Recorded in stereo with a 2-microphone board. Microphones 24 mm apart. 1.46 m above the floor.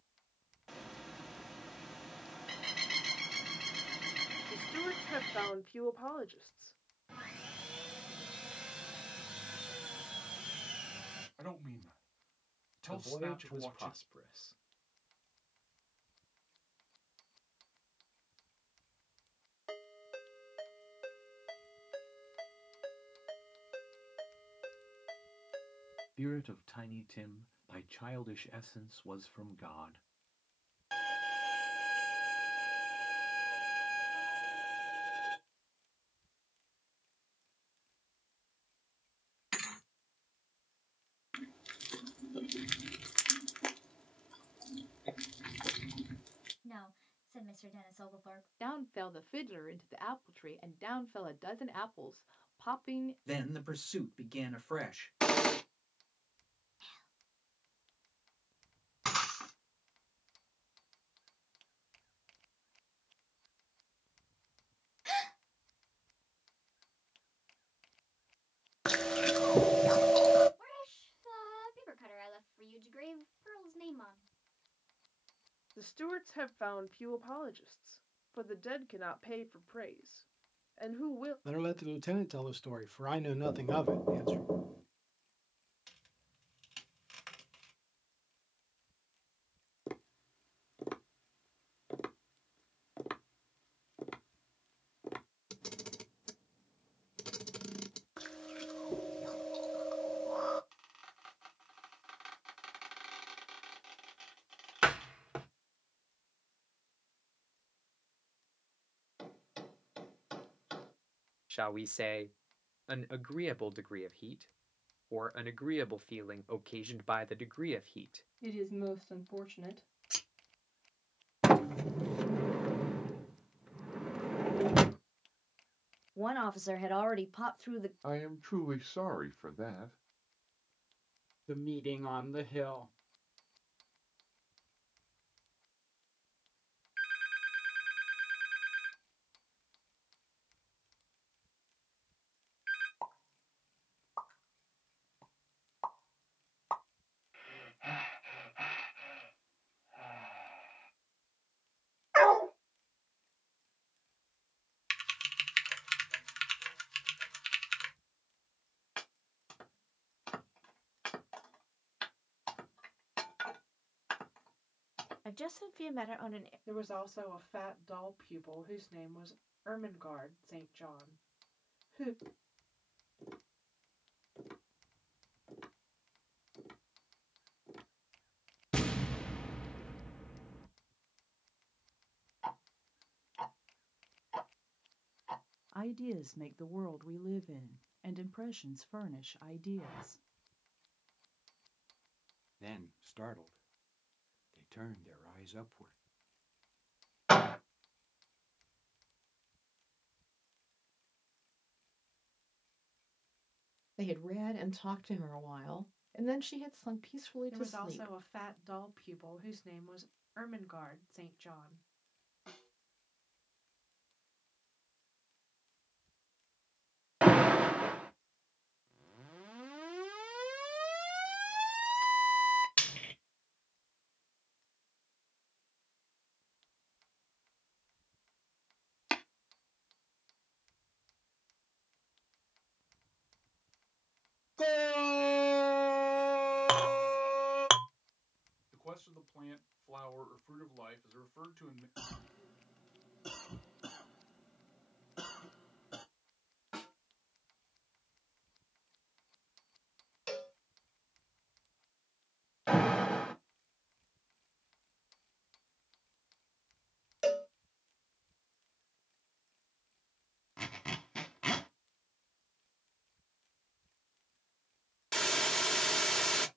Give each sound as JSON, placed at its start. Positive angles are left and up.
{"t": 0.7, "sound": "a bird", "side_deg": -10, "distance_m": 1.6}
{"t": 4.5, "sound": "a woman speaking", "side_deg": 80, "distance_m": 0.7}
{"t": 7.1, "sound": "sawing", "side_deg": -40, "distance_m": 1.5}
{"t": 11.4, "sound": "a man speaking", "side_deg": -5, "distance_m": 2.5}
{"t": 12.9, "sound": "a man speaking", "side_deg": 40, "distance_m": 1.5}
{"t": 19.7, "sound": "a ringtone", "side_deg": 15, "distance_m": 1.2}
{"t": 26.2, "sound": "a man speaking", "side_deg": 50, "distance_m": 0.6}
{"t": 30.9, "sound": "a violin", "side_deg": 0, "distance_m": 1.2}
{"t": 39.5, "sound": "a thud", "side_deg": -15, "distance_m": 1.4}
{"t": 41.3, "sound": "crushing", "side_deg": 35, "distance_m": 0.7}
{"t": 46.6, "sound": "a woman speaking", "side_deg": 5, "distance_m": 2.0}
{"t": 48.6, "sound": "a woman speaking", "side_deg": 65, "distance_m": 0.6}
{"t": 53.3, "sound": "a man speaking", "side_deg": -15, "distance_m": 1.4}
{"t": 55.2, "sound": "a gunshot", "side_deg": 35, "distance_m": 0.6}
{"t": 56.8, "sound": "whispering", "side_deg": -15, "distance_m": 0.7}
{"t": 59.0, "sound": "breaking glass", "side_deg": -5, "distance_m": 3.0}
{"t": 65.0, "sound": "a gasp", "side_deg": -15, "distance_m": 0.9}
{"t": 68.8, "sound": "chewing", "side_deg": 25, "distance_m": 0.8}
{"t": 70.6, "sound": "a woman speaking", "side_deg": 15, "distance_m": 0.9}
{"t": 75.8, "sound": "a woman speaking", "side_deg": 65, "distance_m": 0.6}
{"t": 81.5, "sound": "a man speaking", "side_deg": 0, "distance_m": 0.7}
{"t": 83.4, "sound": "knocking", "side_deg": 30, "distance_m": 1.1}
{"t": 85.9, "sound": "a crack", "side_deg": -5, "distance_m": 2.5}
{"t": 89.9, "sound": "tapping", "side_deg": 55, "distance_m": 0.7}
{"t": 95.5, "sound": "a camera shutter", "side_deg": 35, "distance_m": 0.5}
{"t": 98.2, "sound": "chewing", "side_deg": 25, "distance_m": 1.0}
{"t": 100.7, "sound": "a squeak", "side_deg": -25, "distance_m": 1.7}
{"t": 104.8, "sound": "a door slam", "side_deg": -50, "distance_m": 0.9}
{"t": 109.2, "sound": "a thud", "side_deg": 20, "distance_m": 3.0}
{"t": 111.5, "sound": "a man speaking", "side_deg": -55, "distance_m": 0.6}
{"t": 118.4, "sound": "a woman speaking", "side_deg": 0, "distance_m": 2.0}
{"t": 120.1, "sound": "scissors", "side_deg": -30, "distance_m": 1.4}
{"t": 121.4, "sound": "a sliding door", "side_deg": -20, "distance_m": 0.5}
{"t": 126.2, "sound": "a woman speaking", "side_deg": -5, "distance_m": 1.0}
{"t": 128.0, "sound": "a man speaking", "side_deg": -10, "distance_m": 0.8}
{"t": 131.5, "sound": "a woman speaking", "side_deg": 30, "distance_m": 1.0}
{"t": 137.0, "sound": "a phone ringing", "side_deg": -30, "distance_m": 0.9}
{"t": 143.0, "sound": "a pop", "side_deg": 85, "distance_m": 0.9}
{"t": 147.3, "sound": "breathing", "side_deg": 10, "distance_m": 1.1}
{"t": 152.1, "sound": "a dog barking", "side_deg": -35, "distance_m": 1.2}
{"t": 154.9, "sound": "typing on a keyboard", "side_deg": 15, "distance_m": 0.8}
{"t": 159.0, "sound": "chopping", "side_deg": 45, "distance_m": 1.5}
{"t": 165.2, "sound": "a woman speaking", "side_deg": 20, "distance_m": 0.8}
{"t": 166.7, "sound": "a woman speaking", "side_deg": 10, "distance_m": 2.0}
{"t": 172.2, "sound": "tapping", "side_deg": 10, "distance_m": 2.5}
{"t": 178.7, "sound": "an explosion", "side_deg": 35, "distance_m": 0.6}
{"t": 182.4, "sound": "ticking", "side_deg": 20, "distance_m": 0.7}
{"t": 185.7, "sound": "a woman speaking", "side_deg": -30, "distance_m": 0.6}
{"t": 189.8, "sound": "a whoosh", "side_deg": 15, "distance_m": 3.0}
{"t": 192.6, "sound": "a man speaking", "side_deg": -10, "distance_m": 0.7}
{"t": 197.3, "sound": "a door slam", "side_deg": 25, "distance_m": 1.3}
{"t": 204.0, "sound": "a woman speaking", "side_deg": 0, "distance_m": 1.1}
{"t": 207.5, "sound": "a woman speaking", "side_deg": -5, "distance_m": 1.1}
{"t": 212.5, "sound": "a snare drum", "side_deg": 20, "distance_m": 2.5}
{"t": 217.2, "sound": "an alarm", "side_deg": -65, "distance_m": 0.8}
{"t": 222.8, "sound": "frying", "side_deg": 80, "distance_m": 0.8}
{"t": 229.1, "sound": "tapping", "side_deg": 45, "distance_m": 0.6}
{"t": 234.6, "sound": "a shout", "side_deg": 40, "distance_m": 0.6}
{"t": 236.7, "sound": "a clink", "side_deg": -30, "distance_m": 0.6}
{"t": 238.7, "sound": "a man speaking", "side_deg": 0, "distance_m": 2.0}
{"t": 242.0, "sound": "a cough", "side_deg": 10, "distance_m": 1.6}
{"t": 246.7, "sound": "a snare drum", "side_deg": -5, "distance_m": 3.0}
{"t": 250.3, "sound": "a cowbell", "side_deg": 35, "distance_m": 1.6}
{"t": 252.7, "sound": "an alarm", "side_deg": 30, "distance_m": 1.9}
{"t": 257.2, "sound": "a cowbell", "side_deg": -15, "distance_m": 0.8}
{"t": 260.6, "sound": "a zipper", "side_deg": 30, "distance_m": 0.7}
{"t": 265.1, "sound": "a hiss", "side_deg": 15, "distance_m": 1.3}